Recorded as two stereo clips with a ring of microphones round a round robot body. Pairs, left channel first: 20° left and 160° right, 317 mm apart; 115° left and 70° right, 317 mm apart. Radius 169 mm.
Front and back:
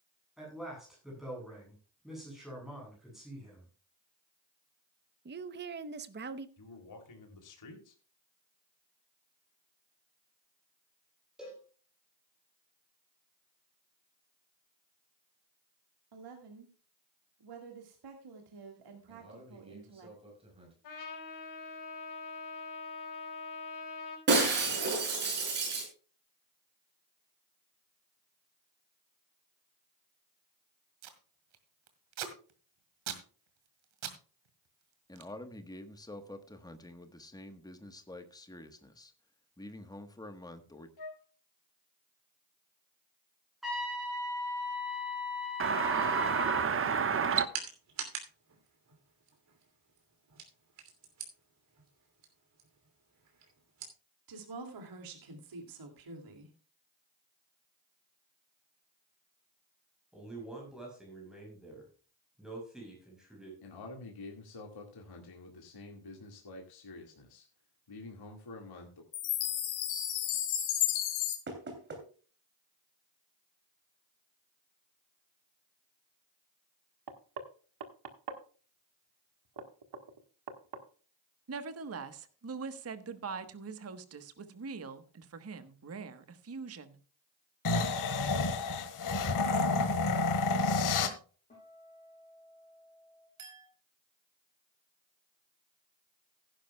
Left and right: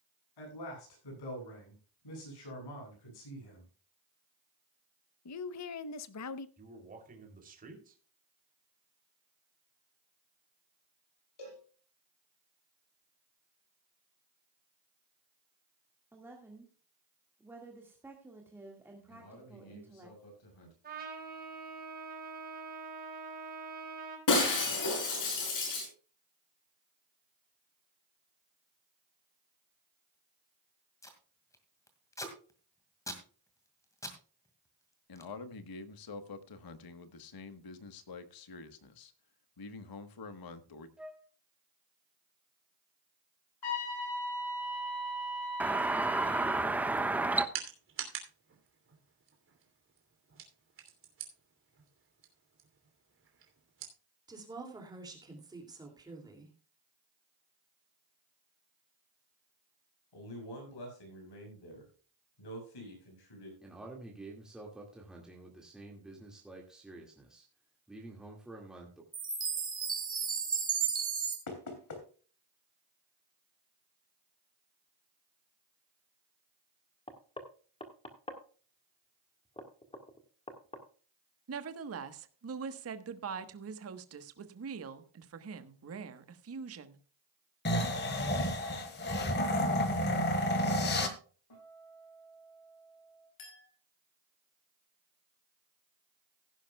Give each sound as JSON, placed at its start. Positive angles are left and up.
{"t": 0.4, "sound": "a man speaking", "azimuth_deg": 115, "distance_m": 8.5}
{"t": 5.2, "sound": "a woman speaking", "azimuth_deg": 145, "distance_m": 0.9}
{"t": 6.6, "sound": "a man speaking", "azimuth_deg": -5, "distance_m": 3.0}
{"t": 11.4, "sound": "a cowbell", "azimuth_deg": 115, "distance_m": 7.0}
{"t": 16.1, "sound": "a woman speaking", "azimuth_deg": -150, "distance_m": 1.8}
{"t": 19.1, "sound": "a man speaking", "azimuth_deg": 130, "distance_m": 7.5}
{"t": 20.8, "sound": "a trumpet", "azimuth_deg": -5, "distance_m": 5.0}
{"t": 24.3, "sound": "breaking glass", "azimuth_deg": 145, "distance_m": 6.0}
{"t": 31.0, "sound": "tape being pulled", "azimuth_deg": -165, "distance_m": 1.9}
{"t": 35.1, "sound": "a man speaking", "azimuth_deg": 100, "distance_m": 1.3}
{"t": 41.0, "sound": "a flute", "azimuth_deg": 20, "distance_m": 0.7}
{"t": 43.6, "sound": "a trumpet", "azimuth_deg": 115, "distance_m": 8.5}
{"t": 45.6, "sound": "a doorbell", "azimuth_deg": -150, "distance_m": 1.0}
{"t": 47.5, "sound": "crushing", "azimuth_deg": -120, "distance_m": 3.0}
{"t": 54.3, "sound": "a woman speaking", "azimuth_deg": -145, "distance_m": 2.5}
{"t": 60.1, "sound": "a man speaking", "azimuth_deg": 115, "distance_m": 7.0}
{"t": 63.6, "sound": "a man speaking", "azimuth_deg": 20, "distance_m": 2.0}
{"t": 69.1, "sound": "a chime", "azimuth_deg": 10, "distance_m": 2.5}
{"t": 71.5, "sound": "knocking", "azimuth_deg": 145, "distance_m": 3.0}
{"t": 77.1, "sound": "knocking", "azimuth_deg": -175, "distance_m": 1.6}
{"t": 81.5, "sound": "a woman speaking", "azimuth_deg": -115, "distance_m": 1.3}
{"t": 87.7, "sound": "snoring", "azimuth_deg": 55, "distance_m": 1.4}
{"t": 91.5, "sound": "a guitar", "azimuth_deg": 90, "distance_m": 9.5}
{"t": 93.4, "sound": "a clink", "azimuth_deg": 165, "distance_m": 4.5}